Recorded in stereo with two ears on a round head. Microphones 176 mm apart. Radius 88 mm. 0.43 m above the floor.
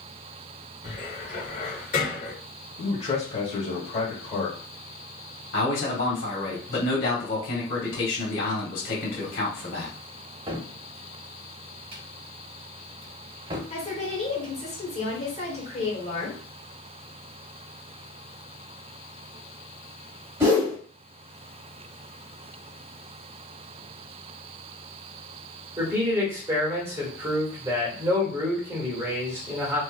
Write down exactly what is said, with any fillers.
We were trespassers in a private park. I always had a bonfire ready, but no doubt the volcanic reputation of the island was taken into account for that. Has there been any inconsistency on his side to create alarm? Repeated experiments have proved that no brood can be raised in a hot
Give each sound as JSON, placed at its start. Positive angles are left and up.
{"t": 0.8, "sound": "a cupboard door", "side_deg": 40, "distance_m": 1.7}
{"t": 2.8, "sound": "a man speaking", "side_deg": 30, "distance_m": 1.6}
{"t": 5.5, "sound": "a man speaking", "side_deg": 60, "distance_m": 2.0}
{"t": 10.5, "sound": "a cupboard door", "side_deg": -25, "distance_m": 1.3}
{"t": 13.7, "sound": "a woman speaking", "side_deg": 35, "distance_m": 1.7}
{"t": 20.4, "sound": "a whoosh", "side_deg": -15, "distance_m": 1.2}
{"t": 25.8, "sound": "a man speaking", "side_deg": -10, "distance_m": 1.5}